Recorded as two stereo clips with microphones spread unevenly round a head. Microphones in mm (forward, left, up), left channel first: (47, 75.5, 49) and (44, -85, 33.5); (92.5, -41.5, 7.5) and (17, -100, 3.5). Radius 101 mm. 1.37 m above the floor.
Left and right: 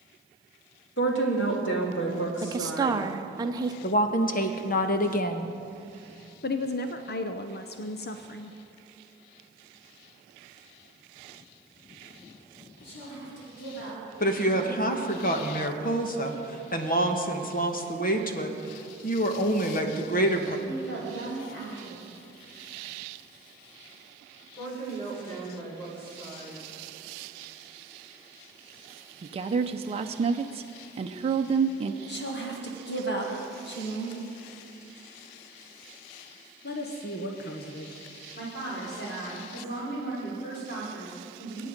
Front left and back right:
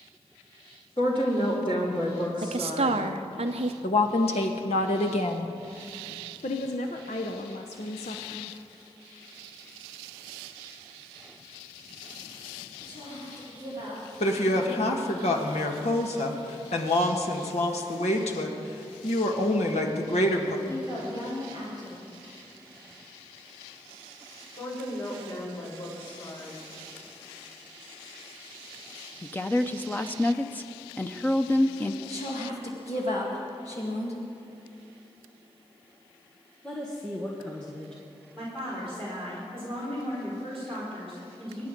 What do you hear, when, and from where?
1.0 s a woman speaking: 105° left, 2 m
2.4 s a woman speaking: 160° right, 0.7 m
3.8 s a woman speaking: 55° left, 1.1 m
6.4 s a woman speaking: 65° left, 0.6 m
12.8 s a woman speaking: 95° left, 4.5 m
14.2 s a woman speaking: 55° left, 1.4 m
20.7 s a woman speaking: 85° left, 5.5 m
24.6 s a woman speaking: 15° left, 6.5 m
29.2 s a woman speaking: 35° right, 0.6 m
32.0 s a woman speaking: 80° left, 2 m
36.6 s a woman speaking: 125° left, 1.0 m
38.4 s a woman speaking: 125° left, 4.5 m